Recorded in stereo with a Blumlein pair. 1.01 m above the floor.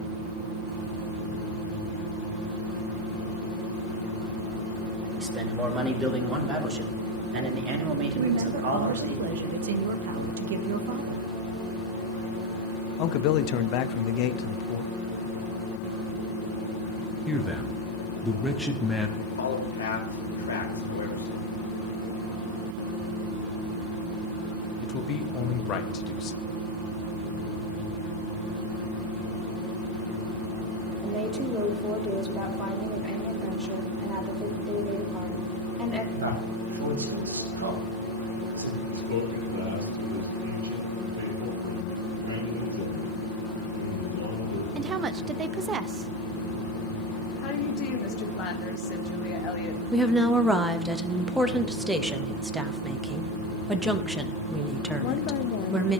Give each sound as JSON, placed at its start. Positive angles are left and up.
{"t": 5.2, "sound": "a man speaking", "azimuth_deg": -10, "distance_m": 3.0}
{"t": 8.2, "sound": "a woman speaking", "azimuth_deg": -55, "distance_m": 0.8}
{"t": 13.0, "sound": "a man speaking", "azimuth_deg": 40, "distance_m": 0.5}
{"t": 17.3, "sound": "a man speaking", "azimuth_deg": 5, "distance_m": 0.7}
{"t": 19.2, "sound": "a man speaking", "azimuth_deg": 70, "distance_m": 1.7}
{"t": 24.8, "sound": "a man speaking", "azimuth_deg": 35, "distance_m": 1.0}
{"t": 31.0, "sound": "a woman speaking", "azimuth_deg": -5, "distance_m": 2.5}
{"t": 36.1, "sound": "a man speaking", "azimuth_deg": -70, "distance_m": 1.8}
{"t": 38.9, "sound": "a man speaking", "azimuth_deg": -60, "distance_m": 3.5}
{"t": 44.8, "sound": "a woman speaking", "azimuth_deg": -25, "distance_m": 0.5}
{"t": 47.4, "sound": "a woman speaking", "azimuth_deg": 35, "distance_m": 1.3}
{"t": 49.9, "sound": "a woman speaking", "azimuth_deg": -5, "distance_m": 1.0}
{"t": 55.0, "sound": "a woman speaking", "azimuth_deg": 45, "distance_m": 0.7}